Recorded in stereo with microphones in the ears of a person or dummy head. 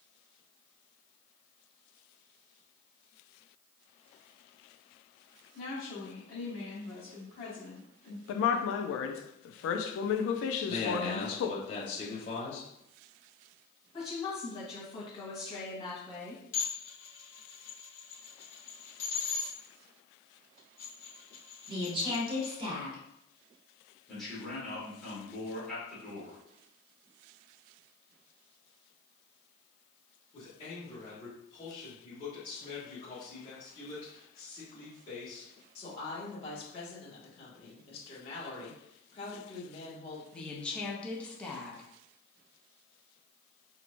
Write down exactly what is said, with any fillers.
Naturally, any man who has been present. But mark my words, the first woman who fishes May for him. May I ask what that signifies? But you mustn't let your foot go astray in that way. The enchanted stag. Then she ran out and found Gore at the door. With anger and repulsion, he looked at Smerdyakov's emasculate, sickly face. So I, the vice president of the company, Mister Mallory, crowded through the manhole. The enchanted stag.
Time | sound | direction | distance
5.5 | a woman speaking | 55° left (ahead or behind) | 1.3 m
8.3 | a woman speaking | 80° left | 0.6 m
10.7 | a man speaking | 35° left (ahead or behind) | 2 m
13.9 | a woman speaking | 35° left (ahead or behind) | 1.5 m
16.5 | dishes clattering | 15° left (ahead or behind) | 1.8 m
21.7 | a woman speaking | 30° right (ahead or behind) | 2.0 m
24.1 | a man speaking | centre (ahead or behind) | 1.9 m
30.3 | a man speaking | 30° left (ahead or behind) | 1.8 m
35.8 | a woman speaking | 35° left (ahead or behind) | 1.9 m
40.3 | a woman speaking | 5° left (ahead or behind) | 0.8 m